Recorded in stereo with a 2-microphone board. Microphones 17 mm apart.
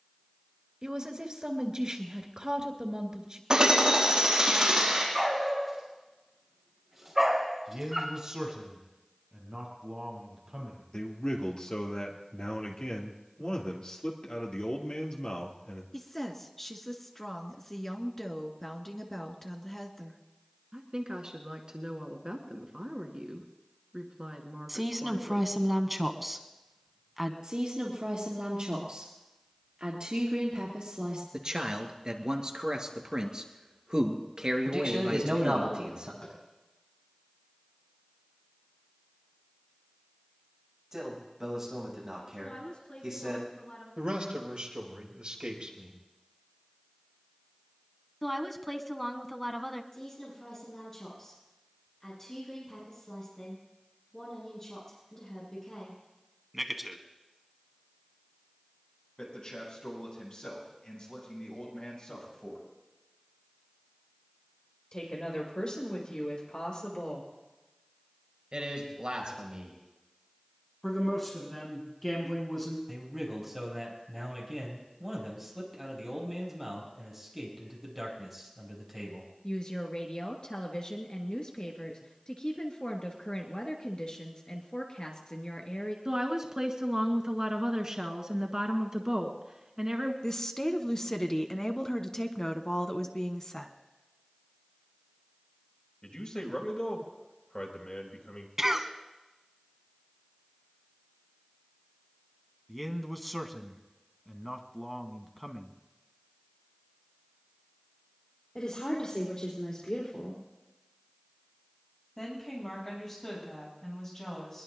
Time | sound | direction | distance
0.8 | a woman speaking | 45° right (ahead or behind) | 2.5 m
3.5 | hammering | 50° right (ahead or behind) | 4.5 m
5.1 | a dog barking | 20° right (ahead or behind) | 3.5 m
7.7 | a man speaking | 40° right (ahead or behind) | 6 m
10.9 | a man speaking | 55° left (ahead or behind) | 3 m
15.9 | a woman speaking | 10° left (ahead or behind) | 2 m
20.7 | a woman speaking | 50° right (ahead or behind) | 1.9 m
24.7 | a woman speaking | 5° right (ahead or behind) | 1.2 m
27.4 | a woman speaking | 65° right (ahead or behind) | 2.5 m
31.3 | a man speaking | 50° right (ahead or behind) | 2.5 m
34.6 | a man speaking | 55° right (ahead or behind) | 8.5 m
36.2 | tapping | 55° left (ahead or behind) | 9 m
40.9 | a man speaking | 30° right (ahead or behind) | 8.5 m
42.4 | a woman speaking | 80° left | 9.5 m
44.0 | a man speaking | 70° right (ahead or behind) | 4.5 m
48.2 | a woman speaking | 5° left (ahead or behind) | 1.1 m
49.9 | a woman speaking | 20° left (ahead or behind) | 8.5 m
56.5 | a man speaking | 10° right (ahead or behind) | 1.4 m
59.2 | a man speaking | 45° left (ahead or behind) | 8 m
64.9 | a woman speaking | 55° left (ahead or behind) | 6 m
68.5 | a man speaking | 60° right (ahead or behind) | 3.5 m
70.8 | a man speaking | 10° left (ahead or behind) | 7.5 m
72.9 | a man speaking | 15° right (ahead or behind) | 6 m
79.4 | a woman speaking | 45° left (ahead or behind) | 2.5 m
86.0 | a woman speaking | 35° right (ahead or behind) | 1.5 m
90.2 | a woman speaking | 30° left (ahead or behind) | 1.2 m
96.0 | a man speaking | 60° left (ahead or behind) | 3.5 m
98.6 | a cough | 25° right (ahead or behind) | 1.2 m
102.7 | a man speaking | 5° left (ahead or behind) | 1.3 m
108.5 | a woman speaking | 65° left (ahead or behind) | 4.5 m
112.2 | a woman speaking | 15° left (ahead or behind) | 9 m